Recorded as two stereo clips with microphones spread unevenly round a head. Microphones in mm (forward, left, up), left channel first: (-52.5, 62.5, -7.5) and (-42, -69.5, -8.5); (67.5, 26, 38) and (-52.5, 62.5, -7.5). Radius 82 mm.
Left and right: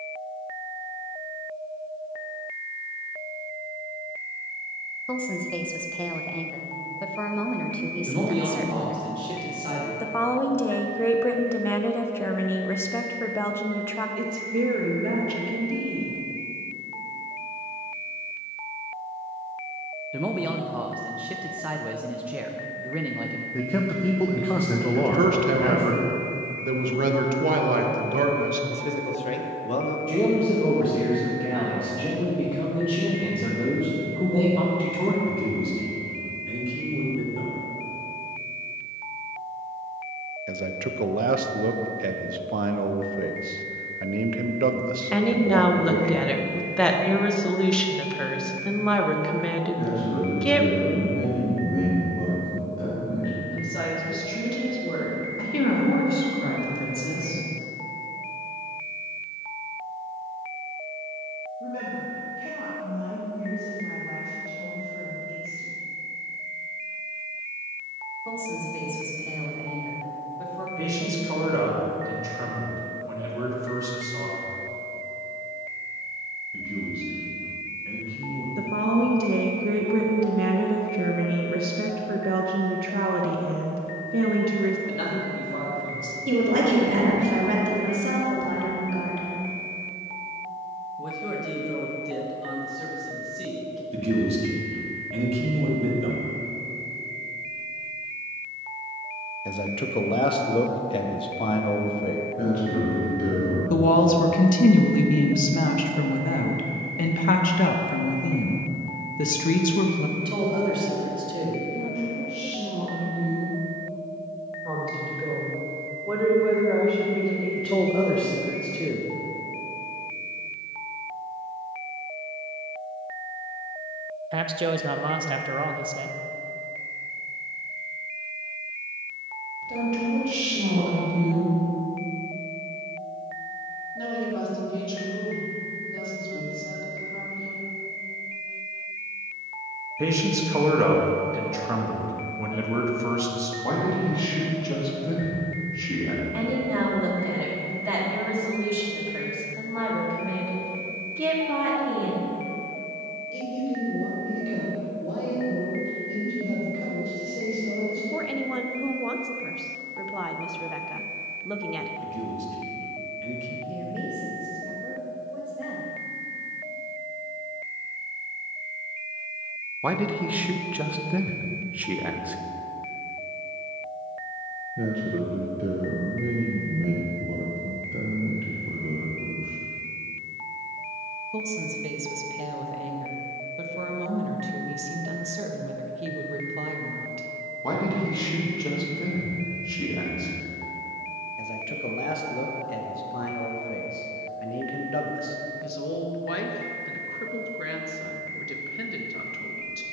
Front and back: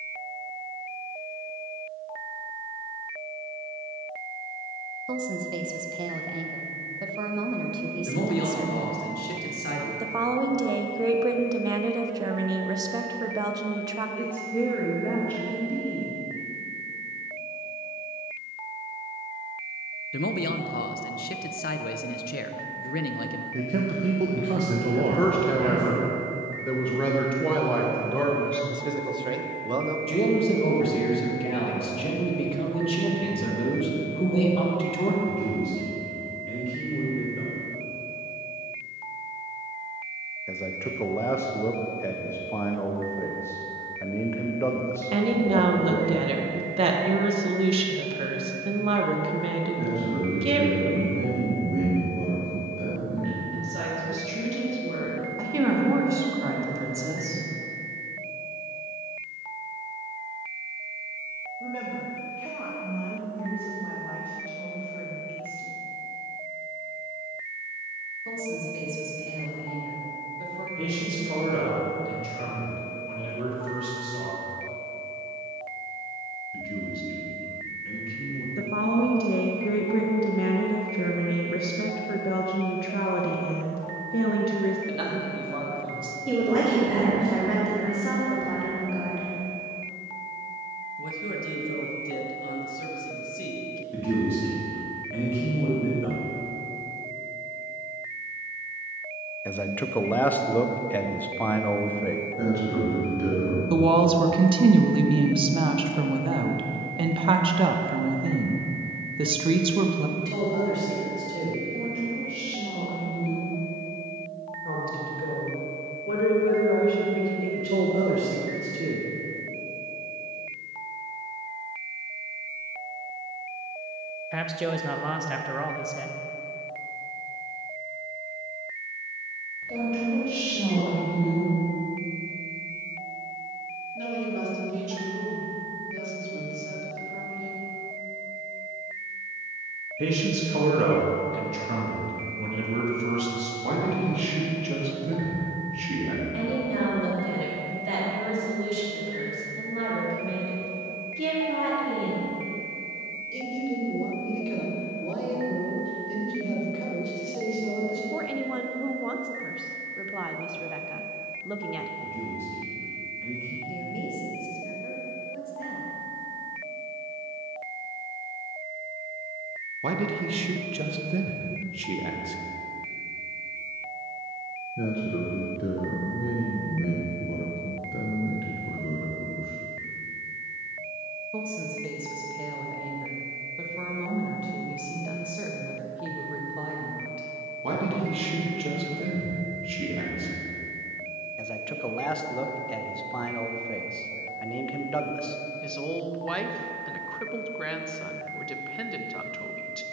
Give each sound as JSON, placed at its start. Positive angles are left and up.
{"t": 5.1, "sound": "a woman speaking", "azimuth_deg": 175, "distance_m": 0.8}
{"t": 8.1, "sound": "a man speaking", "azimuth_deg": -20, "distance_m": 1.2}
{"t": 10.0, "sound": "a woman speaking", "azimuth_deg": 160, "distance_m": 0.7}
{"t": 14.2, "sound": "a woman speaking", "azimuth_deg": -100, "distance_m": 1.5}
{"t": 20.1, "sound": "a man speaking", "azimuth_deg": -5, "distance_m": 0.5}
{"t": 23.5, "sound": "a man speaking", "azimuth_deg": 170, "distance_m": 0.7}
{"t": 24.9, "sound": "a man speaking", "azimuth_deg": -105, "distance_m": 0.9}
{"t": 28.7, "sound": "a man speaking", "azimuth_deg": 125, "distance_m": 0.8}
{"t": 30.1, "sound": "a man speaking", "azimuth_deg": 35, "distance_m": 1.6}
{"t": 35.3, "sound": "a man speaking", "azimuth_deg": -85, "distance_m": 1.7}
{"t": 40.5, "sound": "a man speaking", "azimuth_deg": -95, "distance_m": 0.6}
{"t": 45.1, "sound": "a woman speaking", "azimuth_deg": 180, "distance_m": 1.0}
{"t": 49.8, "sound": "a man speaking", "azimuth_deg": 145, "distance_m": 2.0}
{"t": 53.5, "sound": "a woman speaking", "azimuth_deg": 145, "distance_m": 2.5}
{"t": 55.4, "sound": "a woman speaking", "azimuth_deg": 100, "distance_m": 1.8}
{"t": 61.6, "sound": "a woman speaking", "azimuth_deg": 65, "distance_m": 1.6}
{"t": 68.2, "sound": "a woman speaking", "azimuth_deg": 170, "distance_m": 2.5}
{"t": 70.8, "sound": "a man speaking", "azimuth_deg": -150, "distance_m": 2.5}
{"t": 76.5, "sound": "a man speaking", "azimuth_deg": -5, "distance_m": 1.6}
{"t": 78.6, "sound": "a woman speaking", "azimuth_deg": -50, "distance_m": 0.6}
{"t": 84.9, "sound": "a man speaking", "azimuth_deg": 115, "distance_m": 2.0}
{"t": 86.3, "sound": "a woman speaking", "azimuth_deg": -110, "distance_m": 2.5}
{"t": 91.0, "sound": "a man speaking", "azimuth_deg": 5, "distance_m": 1.1}
{"t": 93.9, "sound": "a man speaking", "azimuth_deg": -125, "distance_m": 1.6}
{"t": 99.5, "sound": "a man speaking", "azimuth_deg": 80, "distance_m": 0.6}
{"t": 102.4, "sound": "a man speaking", "azimuth_deg": 105, "distance_m": 2.5}
{"t": 103.7, "sound": "a woman speaking", "azimuth_deg": 120, "distance_m": 0.7}
{"t": 110.2, "sound": "a man speaking", "azimuth_deg": -140, "distance_m": 2.0}
{"t": 111.6, "sound": "a woman speaking", "azimuth_deg": 65, "distance_m": 3.0}
{"t": 114.7, "sound": "a woman speaking", "azimuth_deg": 0, "distance_m": 1.5}
{"t": 117.6, "sound": "a man speaking", "azimuth_deg": 175, "distance_m": 0.8}
{"t": 124.3, "sound": "a man speaking", "azimuth_deg": -125, "distance_m": 0.6}
{"t": 129.6, "sound": "a woman speaking", "azimuth_deg": -100, "distance_m": 2.5}
{"t": 133.9, "sound": "a woman speaking", "azimuth_deg": 150, "distance_m": 2.5}
{"t": 140.0, "sound": "a man speaking", "azimuth_deg": -155, "distance_m": 1.0}
{"t": 143.6, "sound": "a man speaking", "azimuth_deg": 155, "distance_m": 2.0}
{"t": 146.3, "sound": "a woman speaking", "azimuth_deg": -160, "distance_m": 2.5}
{"t": 153.3, "sound": "a man speaking", "azimuth_deg": 75, "distance_m": 3.5}
{"t": 158.1, "sound": "a woman speaking", "azimuth_deg": -175, "distance_m": 0.5}
{"t": 162.0, "sound": "a man speaking", "azimuth_deg": -100, "distance_m": 1.4}
{"t": 163.7, "sound": "a woman speaking", "azimuth_deg": -5, "distance_m": 1.6}
{"t": 169.8, "sound": "a man speaking", "azimuth_deg": -165, "distance_m": 0.8}
{"t": 174.8, "sound": "a man speaking", "azimuth_deg": -50, "distance_m": 0.6}
{"t": 181.3, "sound": "a woman speaking", "azimuth_deg": -120, "distance_m": 1.0}
{"t": 187.6, "sound": "a man speaking", "azimuth_deg": 150, "distance_m": 1.7}
{"t": 191.4, "sound": "a man speaking", "azimuth_deg": 75, "distance_m": 0.9}
{"t": 195.6, "sound": "a woman speaking", "azimuth_deg": 70, "distance_m": 0.8}